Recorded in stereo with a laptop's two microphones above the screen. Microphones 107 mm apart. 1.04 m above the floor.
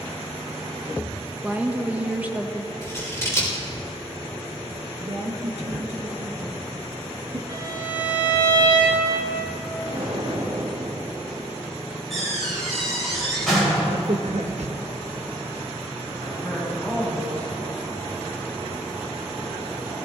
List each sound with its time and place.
1.4 s a woman speaking: 15° right (ahead or behind), 0.7 m
2.8 s scissors: 25° left (ahead or behind), 2.5 m
5.0 s a woman speaking: 65° right (ahead or behind), 1.8 m
7.5 s a violin: 45° right (ahead or behind), 5 m
9.8 s an explosion: 60° right (ahead or behind), 1.9 m
12.1 s a door slam: centre (ahead or behind), 3.5 m
13.9 s a crack: 80° right, 1.0 m
16.2 s a man speaking: 20° left (ahead or behind), 6 m